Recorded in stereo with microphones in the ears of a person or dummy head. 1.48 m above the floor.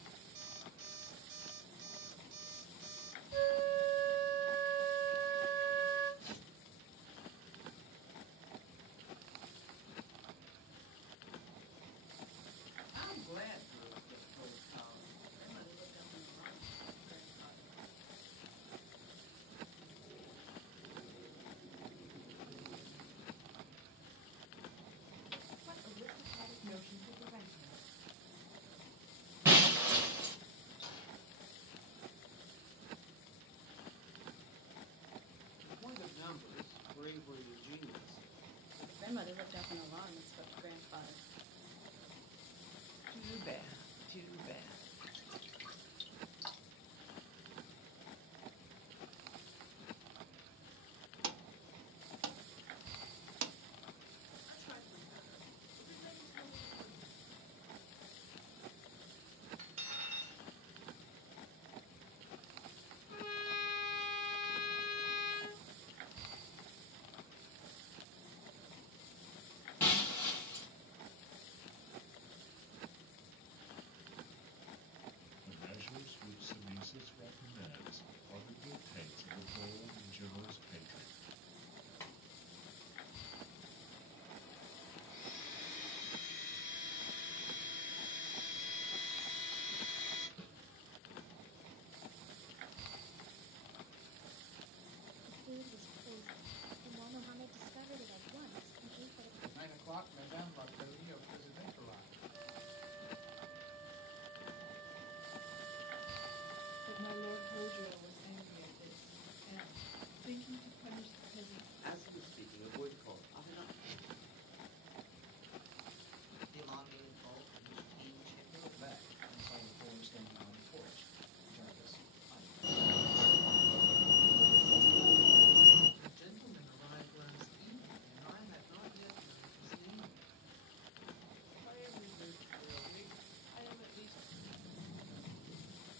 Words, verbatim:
Grandmother looked up an alarm and spoke to Grandfather. Too bad, too bad. A trifling matter, relating to a little woodland. The measures which Synesis recommends are the dictates of a bold and generous patriot. The food was poisoned, and while Mohammed discovered it at once and ate but a... At nine o'clock, Madame la Première Présidente arrived. But my Lord Bojo was angry at this, and, thinking to punish the peasant... As he was speaking, a voice called, Avenant. The elongated bulk of each king chicken. He looked back and saw the four standing on the porch. Jarvis, eyeing him. A gentleman arrived last evening, and I had not yet learned his name. If I am reserved to wear a wig, I am at least...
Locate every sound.
0.3 s an alarm clock: 55° right (ahead or behind), 1.1 m
3.3 s a flute: 55° right (ahead or behind), 0.8 m
6.2 s tearing paper: 15° left (ahead or behind), 1.9 m
12.9 s a woman speaking: 70° left (ahead or behind), 2 m
15.4 s a woman speaking: 75° left (ahead or behind), 1.9 m
19.8 s a sliding door: centre (ahead or behind), 0.9 m
25.7 s a woman speaking: 10° right (ahead or behind), 0.8 m
29.4 s breaking glass: 10° right (ahead or behind), 1.2 m
30.8 s a gunshot: 25° left (ahead or behind), 1.7 m
35.6 s a man speaking: 20° left (ahead or behind), 0.9 m
39.0 s a woman speaking: 20° right (ahead or behind), 0.7 m
43.1 s a woman speaking: 10° left (ahead or behind), 0.7 m
45.0 s dripping: 10° left (ahead or behind), 1.7 m
51.2 s an alarm: 75° right (ahead or behind), 0.7 m
54.5 s a woman speaking: 75° left (ahead or behind), 1.7 m
59.6 s cutlery clinking: 35° right (ahead or behind), 1.1 m
63.1 s a trumpet: 55° left (ahead or behind), 1.9 m
69.8 s breaking glass: 15° left (ahead or behind), 1.4 m
75.5 s a man speaking: 10° left (ahead or behind), 2.0 m
82.0 s boiling: 20° left (ahead or behind), 1.3 m
85.1 s a blender: 50° left (ahead or behind), 2 m
90.4 s a snare drum: 10° left (ahead or behind), 2 m
95.3 s a woman speaking: 35° right (ahead or behind), 0.5 m
99.4 s a man speaking: 30° left (ahead or behind), 1.7 m
102.3 s a flute: 10° left (ahead or behind), 2 m
106.9 s a woman speaking: 35° left (ahead or behind), 1.2 m
111.8 s a man speaking: 50° left (ahead or behind), 1.0 m
113.7 s a whoosh: 40° right (ahead or behind), 1.0 m
116.5 s a man speaking: 75° left (ahead or behind), 2 m
118.5 s a man speaking: 10° left (ahead or behind), 1.6 m
122.6 s a fire alarm: 15° left (ahead or behind), 0.6 m
126.0 s a woman speaking: 75° left (ahead or behind), 1.6 m
131.5 s a woman speaking: 60° left (ahead or behind), 0.9 m
134.3 s breathing: 30° left (ahead or behind), 1.0 m